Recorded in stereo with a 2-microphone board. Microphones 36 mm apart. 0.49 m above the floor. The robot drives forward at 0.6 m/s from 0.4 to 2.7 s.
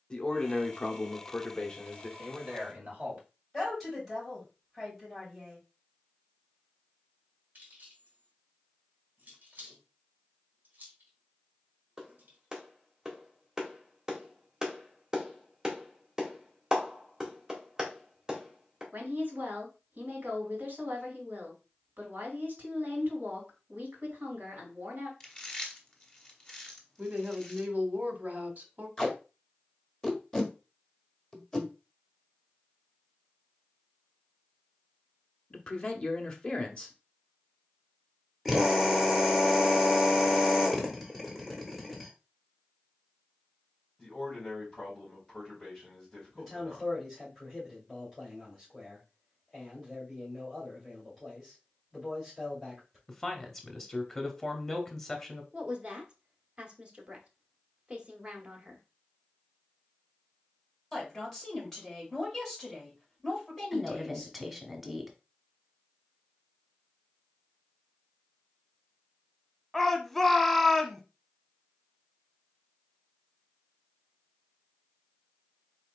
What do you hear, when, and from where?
0.1 s a man speaking: 25° left (ahead or behind), 1.1 m
2.2 s a man speaking: 40° right (ahead or behind), 2.5 m
3.5 s a woman speaking: 5° left (ahead or behind), 3.5 m
7.5 s keys jangling: 50° right (ahead or behind), 2 m
12.0 s a clap: 20° right (ahead or behind), 1.9 m
18.9 s a woman speaking: 55° right (ahead or behind), 2.5 m
25.2 s chewing: 20° left (ahead or behind), 1.2 m
27.0 s a woman speaking: 45° right (ahead or behind), 1.5 m
29.0 s tape being pulled: 15° left (ahead or behind), 1.3 m
35.5 s a man speaking: 30° left (ahead or behind), 1.0 m
38.5 s a drill: 5° right (ahead or behind), 1.4 m
44.0 s a man speaking: 10° left (ahead or behind), 3 m
46.3 s a man speaking: centre (ahead or behind), 2.5 m
53.1 s a man speaking: 15° left (ahead or behind), 1.0 m
55.5 s a woman speaking: 25° right (ahead or behind), 1.2 m
60.9 s a woman speaking: 10° left (ahead or behind), 2.5 m
63.7 s a woman speaking: 5° right (ahead or behind), 0.9 m
69.7 s a shout: 5° left (ahead or behind), 0.8 m